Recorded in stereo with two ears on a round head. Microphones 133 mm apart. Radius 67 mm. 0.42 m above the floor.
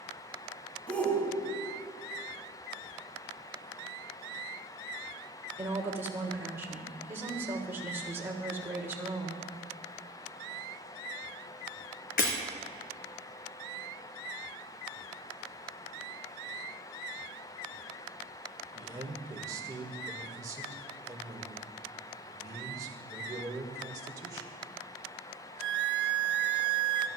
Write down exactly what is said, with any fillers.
In all but this one passion, his unselfishness was ever as great as her own. Again, they esteemed beneficent and noble means regular constitution.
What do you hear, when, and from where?
0.9 s a shout: 10° left (ahead or behind), 2 m
5.6 s a woman speaking: 15° right (ahead or behind), 1.6 m
12.2 s breaking glass: 65° left (ahead or behind), 2 m
18.8 s a man speaking: 25° right (ahead or behind), 1.3 m
25.6 s a violin: 80° right, 0.6 m